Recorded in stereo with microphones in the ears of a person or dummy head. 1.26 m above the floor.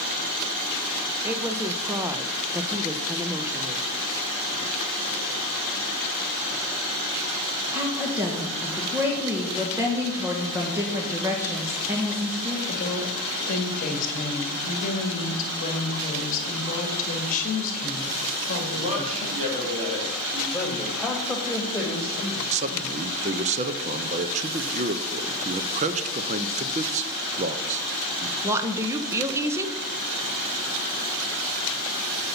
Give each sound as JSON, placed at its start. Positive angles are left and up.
{"t": 1.2, "sound": "a woman speaking", "side_deg": -15, "distance_m": 0.5}
{"t": 7.7, "sound": "a woman speaking", "side_deg": -15, "distance_m": 1.3}
{"t": 12.7, "sound": "a woman speaking", "side_deg": 40, "distance_m": 1.8}
{"t": 18.7, "sound": "a man speaking", "side_deg": -35, "distance_m": 3.0}
{"t": 20.5, "sound": "a man speaking", "side_deg": 5, "distance_m": 1.5}
{"t": 22.5, "sound": "a man speaking", "side_deg": -35, "distance_m": 0.6}
{"t": 28.4, "sound": "a woman speaking", "side_deg": -15, "distance_m": 0.8}